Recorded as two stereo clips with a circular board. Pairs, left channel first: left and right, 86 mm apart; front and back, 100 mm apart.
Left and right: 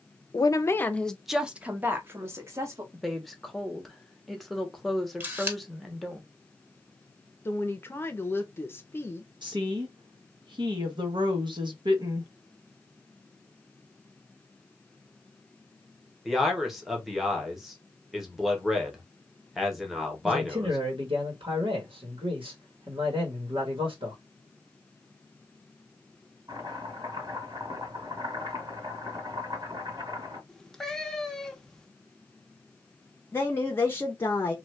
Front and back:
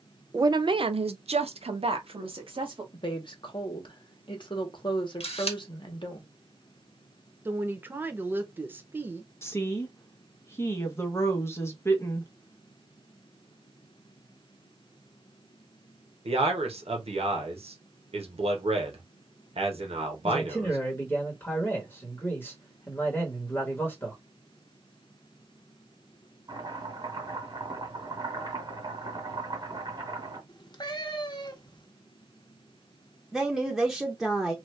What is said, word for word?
When a man has just come back from a successful... Babe's cold. Its little clothes are frozen and don't... So when he tried to lift his feet... See, he of the rose is bitten. The iris of the eyes is blood red, as in albinos. His itinerary began at Piraeus in Greece and might end in Vladivostok. They knew they should die.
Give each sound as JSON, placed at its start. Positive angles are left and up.
{"t": 0.3, "sound": "a woman speaking", "azimuth_deg": 125, "distance_m": 0.5}
{"t": 2.9, "sound": "a woman speaking", "azimuth_deg": 0, "distance_m": 0.9}
{"t": 5.2, "sound": "a camera shutter", "azimuth_deg": -20, "distance_m": 1.0}
{"t": 7.5, "sound": "a woman speaking", "azimuth_deg": 125, "distance_m": 0.7}
{"t": 9.4, "sound": "a woman speaking", "azimuth_deg": -60, "distance_m": 0.8}
{"t": 16.2, "sound": "a man speaking", "azimuth_deg": -175, "distance_m": 1.0}
{"t": 20.2, "sound": "a man speaking", "azimuth_deg": -70, "distance_m": 1.1}
{"t": 26.5, "sound": "chopping", "azimuth_deg": -135, "distance_m": 2.0}
{"t": 30.5, "sound": "a cat meowing", "azimuth_deg": 5, "distance_m": 0.7}
{"t": 33.3, "sound": "a woman speaking", "azimuth_deg": 95, "distance_m": 0.7}